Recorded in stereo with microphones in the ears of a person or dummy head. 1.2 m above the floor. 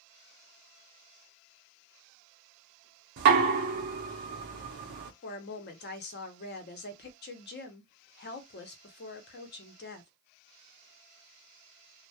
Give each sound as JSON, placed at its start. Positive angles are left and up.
{"t": 3.2, "sound": "knocking", "side_deg": -60, "distance_m": 0.6}
{"t": 5.2, "sound": "a woman speaking", "side_deg": 45, "distance_m": 0.7}